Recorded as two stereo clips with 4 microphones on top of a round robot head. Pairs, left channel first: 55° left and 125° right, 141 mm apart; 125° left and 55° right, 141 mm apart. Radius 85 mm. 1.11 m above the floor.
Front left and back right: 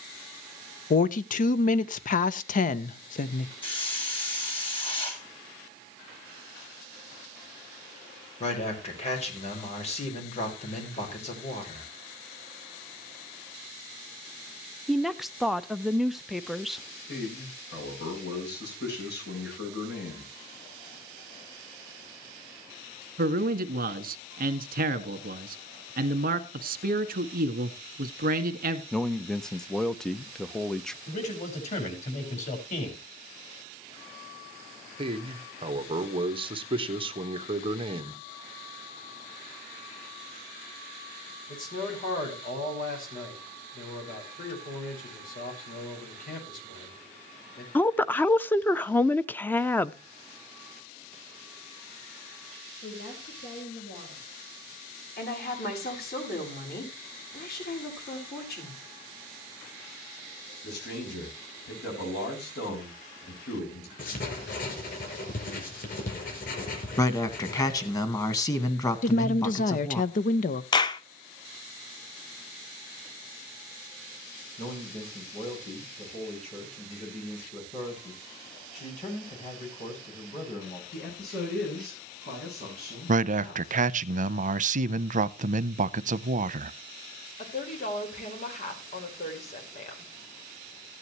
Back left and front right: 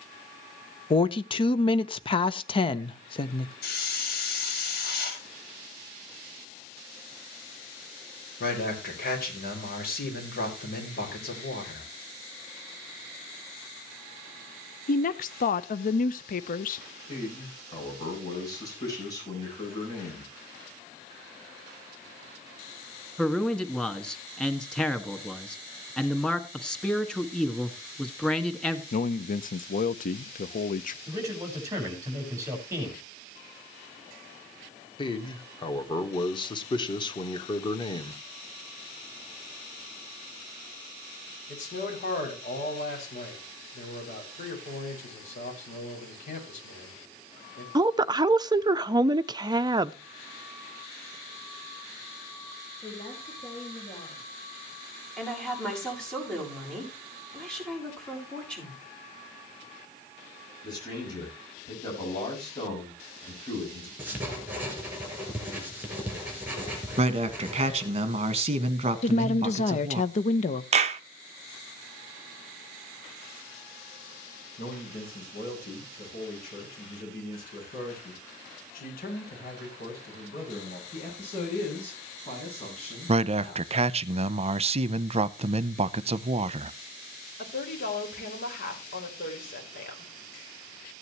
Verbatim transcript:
Forty-two minutes past ten, said Nick. Right after catching them, our seamen dropped them in buckets of water. He next thought of the newspapers. He, however, was suspicious when he heard her name. For ruined it was, and terrible it was, and the mark of spiritual evil was branded every... Knowing Vincent's loyalty to Holy Trinity, Richard was determined to make himself king. Haig, however, was suspicious when he heard her name. It snowed hard all last night. There were about three or four inches of soft snow over the campus plan. Oh, but I will send her home in a cab. She liked to play in the water. And I have myself so little money. Why should I look for a fortune? The stranger picked up a large stone and threw it into... Right after catching them, our seamen dropped them in buckets of water. Did Madame desire to have the window open? Knowing Vincent's loyalty to Holy Church and his obedience to authority, she determined to have recourse to her brother-in-law. The episode is, by assumption... Right after catching them, our seamen dropped them in buckets of water. A thirty dollar Panama hat on a thirty cent, ma'am.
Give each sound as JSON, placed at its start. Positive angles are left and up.
{"t": 0.9, "sound": "a woman speaking", "azimuth_deg": 75, "distance_m": 0.9}
{"t": 3.6, "sound": "a hiss", "azimuth_deg": 110, "distance_m": 6.0}
{"t": 8.4, "sound": "a man speaking", "azimuth_deg": 100, "distance_m": 5.5}
{"t": 14.9, "sound": "a woman speaking", "azimuth_deg": 145, "distance_m": 0.7}
{"t": 17.1, "sound": "a man speaking", "azimuth_deg": 60, "distance_m": 9.0}
{"t": 23.2, "sound": "a man speaking", "azimuth_deg": -150, "distance_m": 1.7}
{"t": 28.9, "sound": "a man speaking", "azimuth_deg": 140, "distance_m": 1.0}
{"t": 31.1, "sound": "a man speaking", "azimuth_deg": 15, "distance_m": 5.5}
{"t": 35.0, "sound": "a man speaking", "azimuth_deg": 180, "distance_m": 1.6}
{"t": 41.5, "sound": "a man speaking", "azimuth_deg": 85, "distance_m": 7.0}
{"t": 47.8, "sound": "a woman speaking", "azimuth_deg": -15, "distance_m": 0.6}
{"t": 52.8, "sound": "a woman speaking", "azimuth_deg": 60, "distance_m": 5.0}
{"t": 55.2, "sound": "a woman speaking", "azimuth_deg": 40, "distance_m": 7.5}
{"t": 60.6, "sound": "a man speaking", "azimuth_deg": 60, "distance_m": 7.0}
{"t": 64.0, "sound": "writing", "azimuth_deg": 25, "distance_m": 5.5}
{"t": 67.0, "sound": "a man speaking", "azimuth_deg": -10, "distance_m": 1.7}
{"t": 69.0, "sound": "a woman speaking", "azimuth_deg": 85, "distance_m": 0.9}
{"t": 70.7, "sound": "a clap", "azimuth_deg": -5, "distance_m": 0.7}
{"t": 74.6, "sound": "a man speaking", "azimuth_deg": 100, "distance_m": 7.5}
{"t": 80.9, "sound": "a man speaking", "azimuth_deg": 70, "distance_m": 8.5}
{"t": 83.1, "sound": "a man speaking", "azimuth_deg": -100, "distance_m": 0.7}
{"t": 87.4, "sound": "a woman speaking", "azimuth_deg": 100, "distance_m": 5.0}